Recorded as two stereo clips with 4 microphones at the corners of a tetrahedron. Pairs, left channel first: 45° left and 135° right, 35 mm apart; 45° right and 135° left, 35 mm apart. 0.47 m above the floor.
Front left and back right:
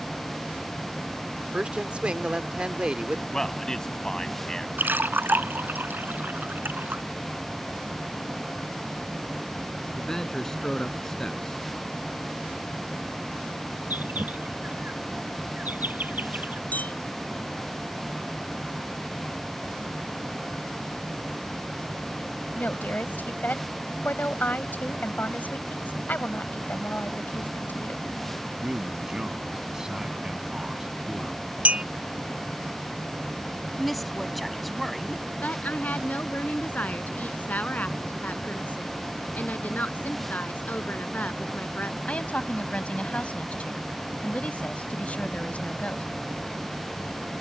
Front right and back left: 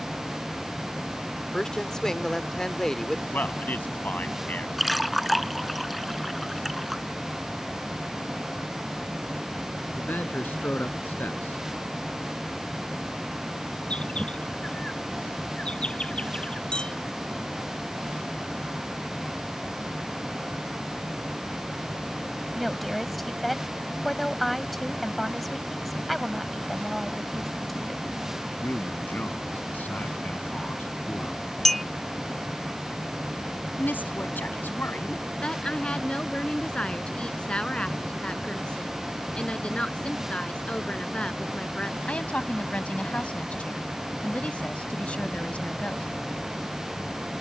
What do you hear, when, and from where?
1.5 s a woman speaking: 105° right
3.3 s a man speaking: 25° right
4.8 s a splash: 135° right
10.0 s a man speaking: 30° right
13.9 s a bird: 105° right
16.7 s a clink: 15° left
22.6 s a woman speaking: 45° left
28.6 s a man speaking: 65° right
31.6 s a clink: 120° right
33.8 s a woman speaking: 40° right
35.4 s a woman speaking: 15° left
42.0 s a woman speaking: straight ahead